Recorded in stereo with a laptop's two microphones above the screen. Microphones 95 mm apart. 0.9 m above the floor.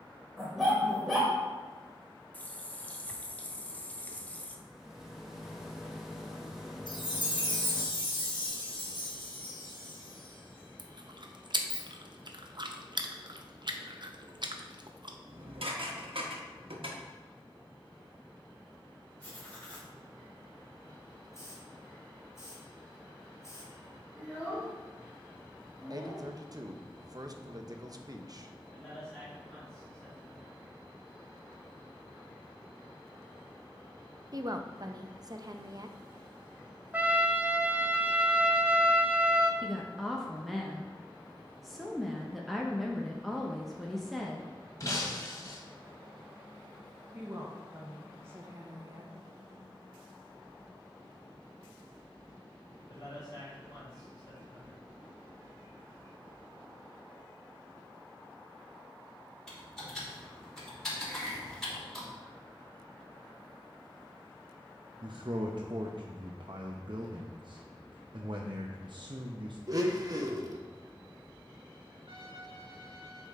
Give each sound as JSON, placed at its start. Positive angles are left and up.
{"t": 0.4, "sound": "a dog barking", "side_deg": -5, "distance_m": 1.5}
{"t": 2.3, "sound": "a running tap", "side_deg": 15, "distance_m": 0.7}
{"t": 4.7, "sound": "a rattle", "side_deg": -5, "distance_m": 0.8}
{"t": 6.9, "sound": "a chime", "side_deg": 55, "distance_m": 1.1}
{"t": 10.8, "sound": "chewing", "side_deg": -55, "distance_m": 0.6}
{"t": 15.2, "sound": "dishes clattering", "side_deg": -80, "distance_m": 0.9}
{"t": 19.2, "sound": "writing", "side_deg": 20, "distance_m": 2.5}
{"t": 21.3, "sound": "a hiss", "side_deg": 35, "distance_m": 1.3}
{"t": 24.2, "sound": "a child speaking", "side_deg": -10, "distance_m": 2.0}
{"t": 25.9, "sound": "a man speaking", "side_deg": -45, "distance_m": 0.5}
{"t": 28.7, "sound": "a man speaking", "side_deg": 10, "distance_m": 2.5}
{"t": 34.3, "sound": "a woman speaking", "side_deg": -45, "distance_m": 0.5}
{"t": 36.9, "sound": "a trumpet", "side_deg": -15, "distance_m": 0.6}
{"t": 39.6, "sound": "a woman speaking", "side_deg": 0, "distance_m": 0.7}
{"t": 44.8, "sound": "breaking glass", "side_deg": 40, "distance_m": 1.5}
{"t": 47.1, "sound": "a woman speaking", "side_deg": -25, "distance_m": 0.7}
{"t": 52.9, "sound": "a man speaking", "side_deg": 45, "distance_m": 2.5}
{"t": 59.5, "sound": "typing on a keyboard", "side_deg": 5, "distance_m": 3.0}
{"t": 61.0, "sound": "a hiss", "side_deg": 5, "distance_m": 2.5}
{"t": 65.0, "sound": "a man speaking", "side_deg": -55, "distance_m": 0.6}
{"t": 69.7, "sound": "a blender", "side_deg": -40, "distance_m": 0.8}
{"t": 72.1, "sound": "a trumpet", "side_deg": -75, "distance_m": 1.2}